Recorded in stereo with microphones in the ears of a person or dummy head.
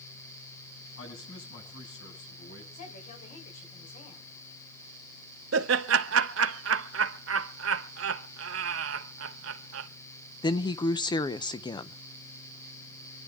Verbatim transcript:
I dismissed my three serfs for the wait. Cedric held a handkerchief in his hand. Then he grew serious again.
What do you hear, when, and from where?
0.9 s a man speaking: 85° left, 8.5 m
2.7 s a woman speaking: 45° left (ahead or behind), 4 m
5.5 s laughter: 80° right, 1.1 m
10.4 s a woman speaking: 20° left (ahead or behind), 0.6 m